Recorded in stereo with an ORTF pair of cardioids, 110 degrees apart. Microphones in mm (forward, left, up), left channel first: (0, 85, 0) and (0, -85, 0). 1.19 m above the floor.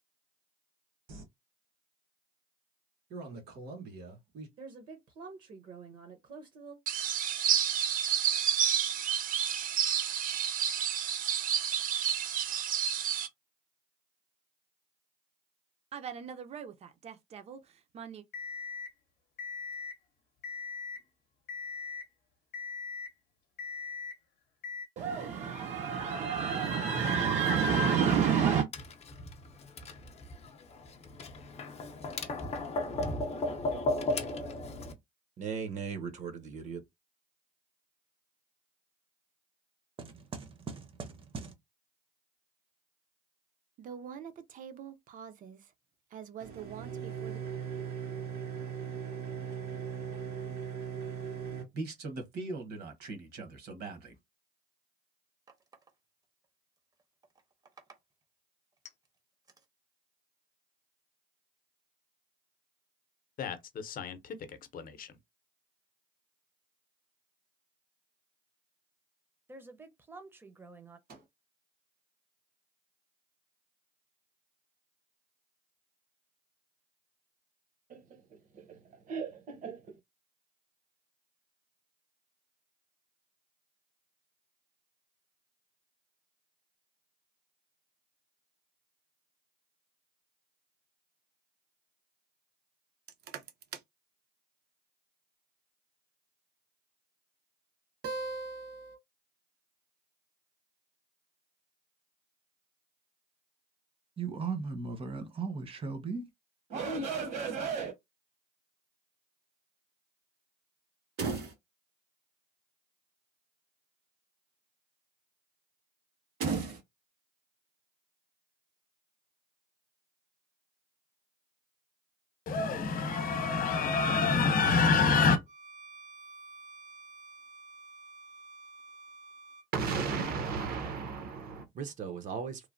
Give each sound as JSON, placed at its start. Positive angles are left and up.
{"t": 1.1, "sound": "crumpling", "azimuth_deg": -55, "distance_m": 1.1}
{"t": 3.1, "sound": "a man speaking", "azimuth_deg": -70, "distance_m": 1.8}
{"t": 4.6, "sound": "a woman speaking", "azimuth_deg": -55, "distance_m": 0.8}
{"t": 6.9, "sound": "a bird", "azimuth_deg": -55, "distance_m": 0.5}
{"t": 15.9, "sound": "a woman speaking", "azimuth_deg": -35, "distance_m": 0.5}
{"t": 18.3, "sound": "an alarm clock", "azimuth_deg": 70, "distance_m": 0.7}
{"t": 25.0, "sound": "a scream", "azimuth_deg": -45, "distance_m": 0.5}
{"t": 28.7, "sound": "tapping", "azimuth_deg": 40, "distance_m": 0.6}
{"t": 35.4, "sound": "a man speaking", "azimuth_deg": -45, "distance_m": 0.7}
{"t": 40.0, "sound": "knocking", "azimuth_deg": -30, "distance_m": 0.6}
{"t": 43.8, "sound": "a woman speaking", "azimuth_deg": -50, "distance_m": 0.6}
{"t": 46.4, "sound": "a microwave", "azimuth_deg": -65, "distance_m": 1.8}
{"t": 51.7, "sound": "a man speaking", "azimuth_deg": -65, "distance_m": 1.2}
{"t": 55.5, "sound": "a running tap", "azimuth_deg": -20, "distance_m": 0.6}
{"t": 58.9, "sound": "a clink", "azimuth_deg": 45, "distance_m": 0.5}
{"t": 63.4, "sound": "a man speaking", "azimuth_deg": 55, "distance_m": 0.6}
{"t": 69.5, "sound": "a woman speaking", "azimuth_deg": -15, "distance_m": 0.6}
{"t": 71.1, "sound": "a microwave", "azimuth_deg": -60, "distance_m": 1.3}
{"t": 77.9, "sound": "laughter", "azimuth_deg": -50, "distance_m": 0.8}
{"t": 93.1, "sound": "crushing", "azimuth_deg": -65, "distance_m": 0.6}
{"t": 98.0, "sound": "a guitar", "azimuth_deg": -60, "distance_m": 1.3}
{"t": 104.2, "sound": "a man speaking", "azimuth_deg": -30, "distance_m": 0.8}
{"t": 106.7, "sound": "a shout", "azimuth_deg": -60, "distance_m": 1.2}
{"t": 111.2, "sound": "a door slam", "azimuth_deg": -65, "distance_m": 1.8}
{"t": 116.4, "sound": "a door slam", "azimuth_deg": -70, "distance_m": 1.6}
{"t": 122.5, "sound": "a scream", "azimuth_deg": 55, "distance_m": 0.9}
{"t": 125.5, "sound": "a violin", "azimuth_deg": -45, "distance_m": 0.9}
{"t": 129.7, "sound": "an explosion", "azimuth_deg": -60, "distance_m": 0.8}
{"t": 131.8, "sound": "a man speaking", "azimuth_deg": -45, "distance_m": 0.6}